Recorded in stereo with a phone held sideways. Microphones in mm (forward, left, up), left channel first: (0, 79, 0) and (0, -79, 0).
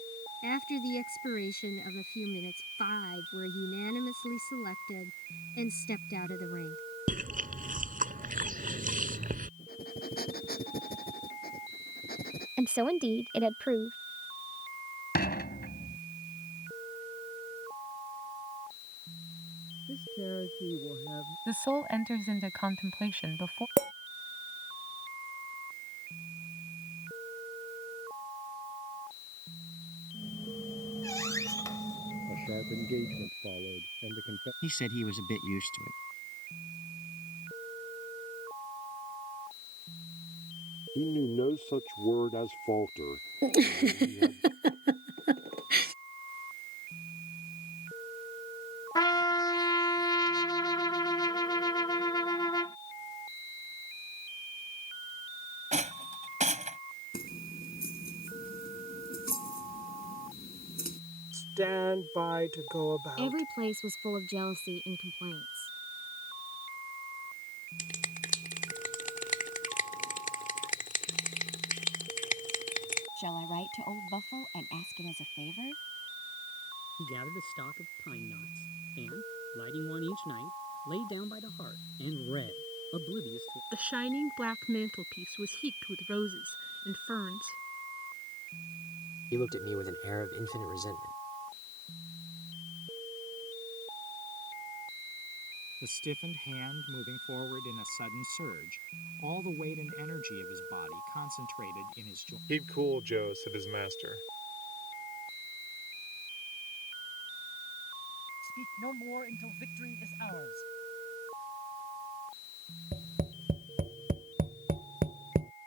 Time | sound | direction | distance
0.4 | a woman speaking | 80° left | ?
7.1 | chewing | 60° right (ahead or behind) | ?
9.6 | breathing | 75° left (ahead or behind) | ?
12.6 | a woman speaking | 10° right (ahead or behind) | ?
15.2 | dishes clattering | 90° left | ?
19.9 | a man speaking | 25° left (ahead or behind) | ?
21.5 | a woman speaking | 10° right (ahead or behind) | ?
23.8 | a clink | 50° right (ahead or behind) | ?
30.1 | a squeak | 20° left (ahead or behind) | ?
32.3 | a man speaking | 80° right | ?
34.6 | a man speaking | 60° left (ahead or behind) | ?
41.0 | a man speaking | 50° left (ahead or behind) | ?
43.4 | a giggle | 75° right (ahead or behind) | ?
49.0 | a trumpet | 25° left (ahead or behind) | ?
55.7 | a rattle | 50° right (ahead or behind) | ?
57.1 | keys jangling | 70° left (ahead or behind) | ?
61.3 | a woman speaking | 20° right (ahead or behind) | ?
63.2 | a woman speaking | 35° right (ahead or behind) | ?
67.8 | a finger snap | 55° left (ahead or behind) | ?
73.2 | a woman speaking | 45° left (ahead or behind) | ?
77.0 | a man speaking | 30° left (ahead or behind) | ?
83.7 | a woman speaking | 10° right (ahead or behind) | ?
89.3 | a man speaking | 25° left (ahead or behind) | ?
95.8 | a man speaking | 65° right (ahead or behind) | ?
102.5 | a man speaking | 80° right | ?
108.4 | a man speaking | 85° left | ?
112.9 | tapping | 60° right (ahead or behind) | ?